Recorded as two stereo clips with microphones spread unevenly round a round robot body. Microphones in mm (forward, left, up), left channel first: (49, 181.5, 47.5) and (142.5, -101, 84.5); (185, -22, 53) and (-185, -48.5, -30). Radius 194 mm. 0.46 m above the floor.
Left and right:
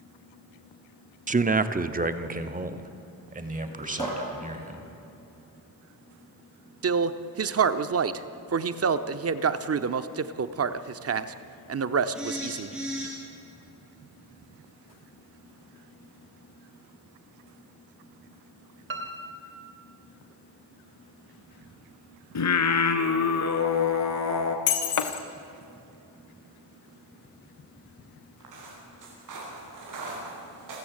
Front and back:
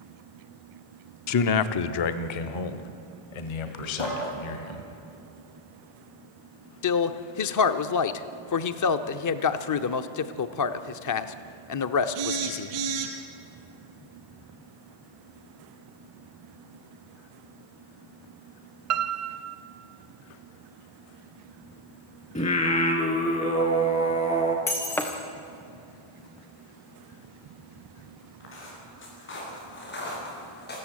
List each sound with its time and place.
1.3 s a man speaking: 15° right, 0.9 m; by 4.9 s 5° right, 3.5 m
4.0 s a cupboard door: 30° left, 7.5 m
6.8 s a man speaking: 40° right, 1.0 m
12.2 s a phone buzzing: 160° right, 2.5 m
18.9 s a piano: 130° right, 1.0 m
22.4 s singing: 75° left, 1.8 m
24.7 s breaking glass: 85° left, 1.9 m
28.4 s footsteps: 50° right, 8 m; by 30.8 s 60° right, 7.5 m